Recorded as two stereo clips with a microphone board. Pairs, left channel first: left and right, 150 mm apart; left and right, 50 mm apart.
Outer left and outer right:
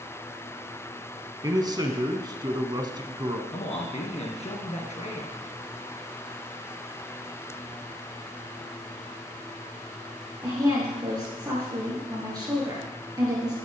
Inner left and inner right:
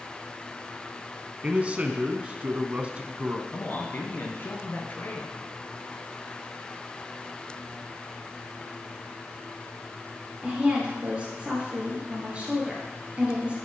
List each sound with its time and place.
1.4 s a man speaking: 25° right (ahead or behind), 1.3 m
3.5 s a man speaking: 45° left (ahead or behind), 2.5 m
10.4 s a woman speaking: 25° right (ahead or behind), 2.5 m